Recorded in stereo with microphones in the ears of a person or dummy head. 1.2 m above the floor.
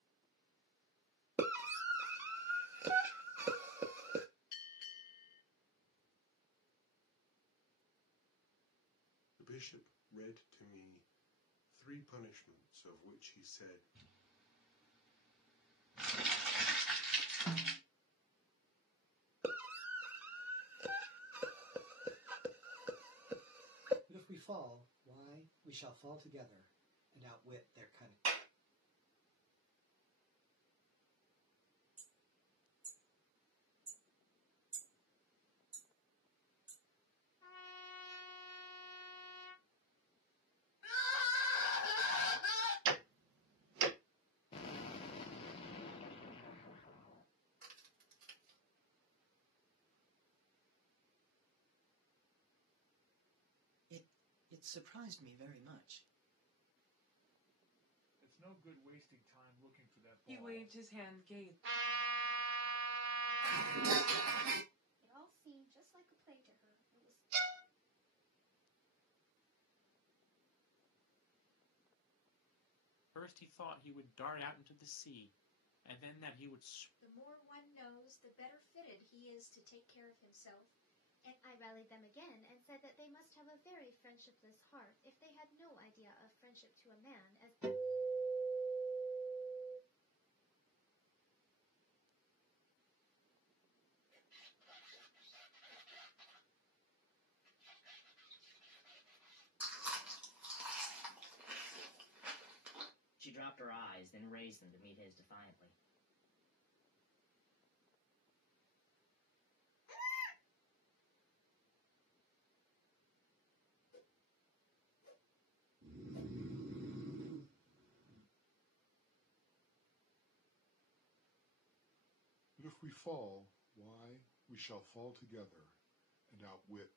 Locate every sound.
1.4 s a scream: 10° right (ahead or behind), 0.8 m
4.5 s a bell: 45° left (ahead or behind), 0.7 m
9.4 s a man speaking: 75° left (ahead or behind), 0.8 m
13.9 s crumpling: centre (ahead or behind), 1.4 m
17.5 s a snare drum: 5° right (ahead or behind), 1.8 m
19.4 s a scream: 10° right (ahead or behind), 0.5 m
24.1 s a man speaking: 20° right (ahead or behind), 0.7 m
28.2 s a clap: 80° right, 1.6 m
32.0 s hammering: 10° right (ahead or behind), 1.6 m
37.4 s a trumpet: 20° left (ahead or behind), 0.6 m
40.8 s crying: 65° left (ahead or behind), 1.0 m
42.9 s ticking: 65° right (ahead or behind), 0.6 m
44.5 s an explosion: 30° left (ahead or behind), 0.5 m
47.6 s a crack: 45° right (ahead or behind), 1.2 m
53.9 s a man speaking: 70° right (ahead or behind), 0.9 m
58.2 s a man speaking: 10° right (ahead or behind), 0.8 m
60.3 s a woman speaking: 5° left (ahead or behind), 0.9 m
61.6 s a trumpet: 60° right (ahead or behind), 1.1 m
63.4 s dishes clattering: 70° right (ahead or behind), 0.9 m
65.0 s a woman speaking: 10° right (ahead or behind), 1.6 m
67.3 s a violin: 75° right (ahead or behind), 0.9 m
73.2 s a man speaking: 85° left, 0.5 m
77.0 s a woman speaking: 65° left (ahead or behind), 1.1 m
81.4 s a woman speaking: 15° left (ahead or behind), 0.8 m
87.6 s a guitar: 5° right (ahead or behind), 1.0 m
94.1 s a squeak: centre (ahead or behind), 1.6 m
99.6 s chewing: 5° right (ahead or behind), 0.7 m
103.2 s a man speaking: 45° left (ahead or behind), 1.0 m
109.9 s a baby crying: 60° left (ahead or behind), 1.6 m
113.9 s a whoosh: 50° left (ahead or behind), 1.4 m
115.8 s snoring: 50° right (ahead or behind), 1.3 m
122.6 s a man speaking: 10° left (ahead or behind), 0.6 m